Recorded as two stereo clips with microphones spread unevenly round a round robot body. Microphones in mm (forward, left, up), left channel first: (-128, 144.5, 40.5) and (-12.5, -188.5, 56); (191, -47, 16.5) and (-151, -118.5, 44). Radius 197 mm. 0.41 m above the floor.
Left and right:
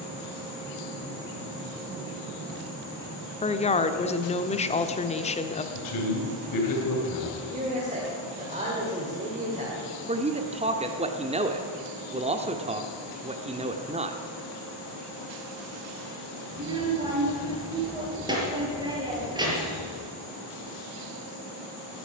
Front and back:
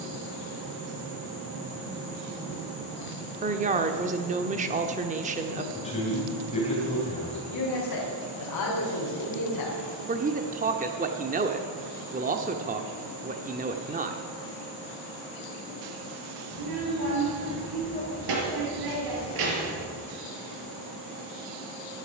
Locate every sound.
3.4 s a woman speaking: 145° left, 0.9 m
5.7 s a man speaking: 85° left, 3 m
7.5 s a man speaking: straight ahead, 2.5 m
10.1 s a man speaking: 125° right, 0.8 m
16.5 s a child speaking: 150° right, 5.5 m